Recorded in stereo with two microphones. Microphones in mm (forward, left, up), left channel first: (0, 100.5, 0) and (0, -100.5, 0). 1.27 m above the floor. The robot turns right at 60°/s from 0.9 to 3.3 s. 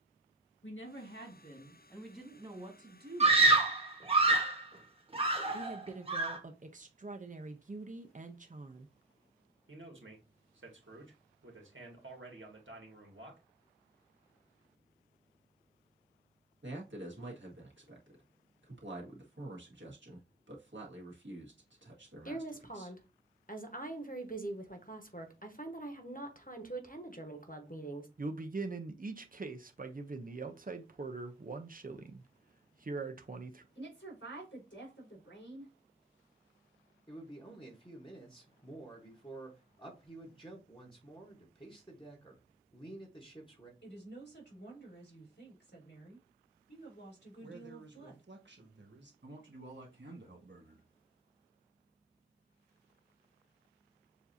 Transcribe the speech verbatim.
We never had been, and we didn't know what to do. He had been a girl of extraordinary beauty and charm. He knows me, said Scrooge, with his hand already on the dining room lock. They acted as might have been expected, complied with the former suggestion, but flatly refused to touch their masterpiece. Dear Miss Pond, as I am very busy with my classwork, I find that I have not time to attend the German Club meetings. You'll begin in each case by giving the outside porter one shilling. Here are twenty-three. Can it survive the death of the brain? It would be only a few minutes more before up he would jump once more to pace the deck or lean at the ship's wreck. It is no such wonder as you think, said Mary. You have lost a good Where deal of blood. Where there is reflection, there is... I want to do all I can to help Bernard.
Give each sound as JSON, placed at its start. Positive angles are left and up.
{"t": 0.6, "sound": "a woman speaking", "azimuth_deg": 105, "distance_m": 1.6}
{"t": 3.2, "sound": "a scream", "side_deg": -35, "distance_m": 1.4}
{"t": 5.5, "sound": "a woman speaking", "side_deg": -40, "distance_m": 0.6}
{"t": 9.7, "sound": "a man speaking", "side_deg": -75, "distance_m": 1.8}
{"t": 16.6, "sound": "a man speaking", "side_deg": -65, "distance_m": 1.9}
{"t": 22.2, "sound": "a woman speaking", "side_deg": 45, "distance_m": 1.1}
{"t": 28.2, "sound": "a man speaking", "side_deg": -45, "distance_m": 0.6}
{"t": 33.8, "sound": "a woman speaking", "side_deg": 65, "distance_m": 4.0}
{"t": 37.1, "sound": "a man speaking", "side_deg": 25, "distance_m": 1.2}
{"t": 43.8, "sound": "a woman speaking", "side_deg": 55, "distance_m": 3.0}
{"t": 47.4, "sound": "a man speaking", "side_deg": -65, "distance_m": 1.4}
{"t": 49.2, "sound": "a man speaking", "side_deg": -70, "distance_m": 1.6}